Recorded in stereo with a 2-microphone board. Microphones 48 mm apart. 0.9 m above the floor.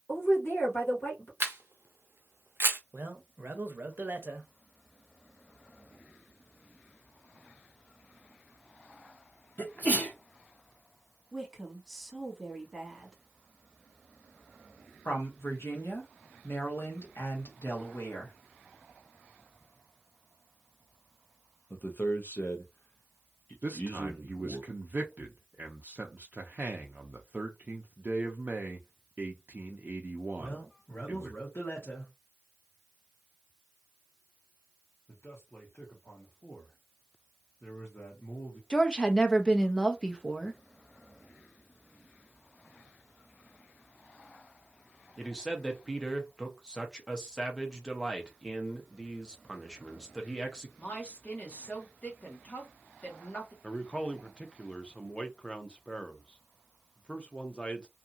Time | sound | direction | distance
0.1 | a woman speaking | 55° left (ahead or behind) | 1.5 m
1.4 | a camera shutter | 60° right (ahead or behind) | 0.6 m
2.9 | a man speaking | 50° right (ahead or behind) | 0.6 m
9.6 | a sneeze | 35° left (ahead or behind) | 1.0 m
11.3 | a woman speaking | 10° left (ahead or behind) | 1.6 m
15.1 | a woman speaking | 65° left (ahead or behind) | 1.1 m
21.7 | a man speaking | 45° left (ahead or behind) | 0.7 m
23.6 | a man speaking | 40° right (ahead or behind) | 0.5 m
30.4 | a man speaking | 65° left (ahead or behind) | 1.1 m
35.1 | a man speaking | 70° left (ahead or behind) | 1.1 m
38.7 | a woman speaking | 15° left (ahead or behind) | 0.5 m
45.2 | a man speaking | 15° left (ahead or behind) | 0.8 m
50.8 | a woman speaking | 35° left (ahead or behind) | 1.2 m
53.6 | a man speaking | 20° left (ahead or behind) | 0.6 m